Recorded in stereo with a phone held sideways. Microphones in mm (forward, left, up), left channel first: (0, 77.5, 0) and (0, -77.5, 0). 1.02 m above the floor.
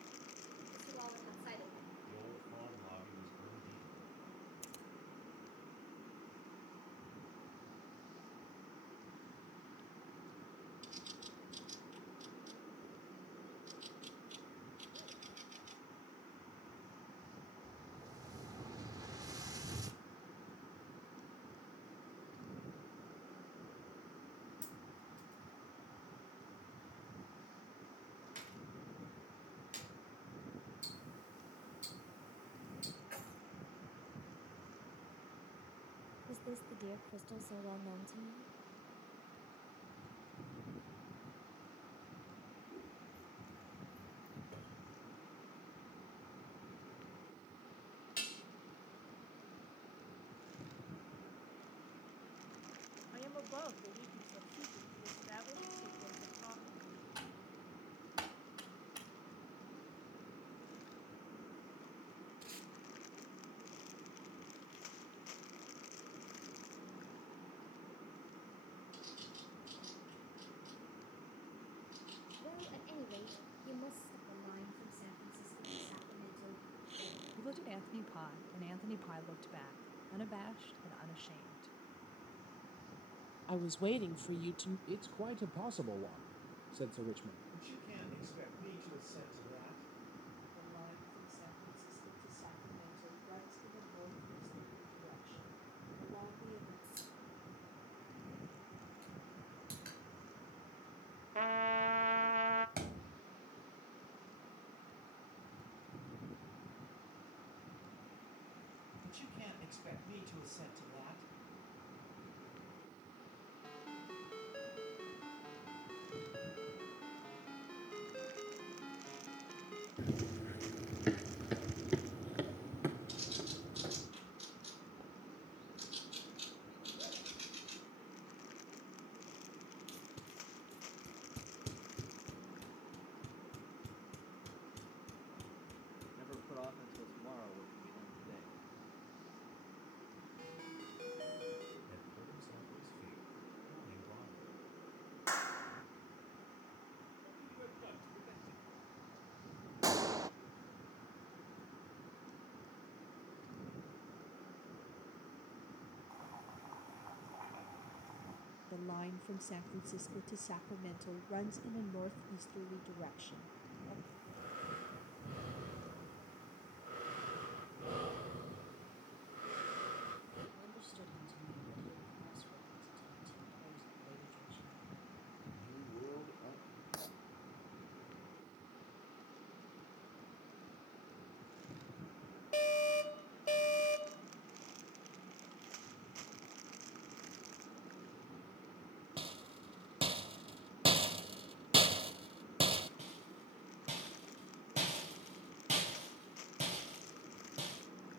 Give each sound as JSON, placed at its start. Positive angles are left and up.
{"t": 0.7, "sound": "a woman speaking", "side_deg": -75, "distance_m": 4.5}
{"t": 2.1, "sound": "a man speaking", "side_deg": -70, "distance_m": 7.0}
{"t": 4.6, "sound": "a finger snap", "side_deg": 45, "distance_m": 1.3}
{"t": 10.8, "sound": "a bird", "side_deg": -55, "distance_m": 1.0}
{"t": 17.6, "sound": "an explosion", "side_deg": -25, "distance_m": 1.2}
{"t": 24.6, "sound": "a dropped coin", "side_deg": -60, "distance_m": 3.0}
{"t": 30.8, "sound": "ticking", "side_deg": -60, "distance_m": 6.5}
{"t": 33.1, "sound": "keys jangling", "side_deg": -80, "distance_m": 8.5}
{"t": 36.3, "sound": "a woman speaking", "side_deg": -40, "distance_m": 0.8}
{"t": 42.7, "sound": "scissors", "side_deg": -10, "distance_m": 4.0}
{"t": 44.5, "sound": "a cupboard door", "side_deg": -75, "distance_m": 4.0}
{"t": 48.2, "sound": "dishes clattering", "side_deg": 70, "distance_m": 1.5}
{"t": 53.1, "sound": "a woman speaking", "side_deg": 15, "distance_m": 1.5}
{"t": 55.6, "sound": "a guitar", "side_deg": -85, "distance_m": 6.5}
{"t": 57.1, "sound": "typing on a keyboard", "side_deg": -25, "distance_m": 3.0}
{"t": 62.4, "sound": "tape being pulled", "side_deg": -80, "distance_m": 2.0}
{"t": 68.9, "sound": "a bird", "side_deg": -60, "distance_m": 4.0}
{"t": 72.4, "sound": "a woman speaking", "side_deg": 60, "distance_m": 1.8}
{"t": 74.3, "sound": "a woman speaking", "side_deg": -90, "distance_m": 4.5}
{"t": 75.6, "sound": "a squeak", "side_deg": -45, "distance_m": 0.6}
{"t": 77.4, "sound": "a woman speaking", "side_deg": 5, "distance_m": 1.1}
{"t": 83.5, "sound": "a woman speaking", "side_deg": 35, "distance_m": 0.6}
{"t": 84.9, "sound": "a man speaking", "side_deg": -35, "distance_m": 0.5}
{"t": 87.5, "sound": "a man speaking", "side_deg": -75, "distance_m": 4.0}
{"t": 90.5, "sound": "a woman speaking", "side_deg": -45, "distance_m": 5.0}
{"t": 96.8, "sound": "a pop", "side_deg": -80, "distance_m": 5.0}
{"t": 101.3, "sound": "a trumpet", "side_deg": -55, "distance_m": 0.9}
{"t": 102.8, "sound": "a thud", "side_deg": -80, "distance_m": 2.5}
{"t": 109.0, "sound": "a man speaking", "side_deg": -60, "distance_m": 6.5}
{"t": 113.6, "sound": "a ringtone", "side_deg": 10, "distance_m": 0.9}
{"t": 120.0, "sound": "running footsteps", "side_deg": 25, "distance_m": 1.1}
{"t": 123.1, "sound": "a bird", "side_deg": -45, "distance_m": 4.5}
{"t": 129.9, "sound": "tape being pulled", "side_deg": -45, "distance_m": 2.5}
{"t": 136.2, "sound": "a man speaking", "side_deg": 5, "distance_m": 1.7}
{"t": 140.4, "sound": "a ringtone", "side_deg": -65, "distance_m": 3.0}
{"t": 141.9, "sound": "a man speaking", "side_deg": -75, "distance_m": 4.5}
{"t": 145.3, "sound": "a clap", "side_deg": 15, "distance_m": 1.6}
{"t": 147.2, "sound": "a man speaking", "side_deg": -80, "distance_m": 3.0}
{"t": 149.8, "sound": "a gunshot", "side_deg": -25, "distance_m": 0.5}
{"t": 156.1, "sound": "boiling", "side_deg": -25, "distance_m": 4.0}
{"t": 158.7, "sound": "a woman speaking", "side_deg": 55, "distance_m": 1.0}
{"t": 164.1, "sound": "breathing", "side_deg": -65, "distance_m": 5.0}
{"t": 170.6, "sound": "a woman speaking", "side_deg": -35, "distance_m": 3.5}
{"t": 175.5, "sound": "a man speaking", "side_deg": 85, "distance_m": 2.5}
{"t": 176.9, "sound": "writing", "side_deg": 25, "distance_m": 1.2}
{"t": 182.5, "sound": "an alarm", "side_deg": 60, "distance_m": 1.4}
{"t": 189.2, "sound": "a rattle", "side_deg": -40, "distance_m": 0.9}
{"t": 193.0, "sound": "a rattle", "side_deg": -50, "distance_m": 4.5}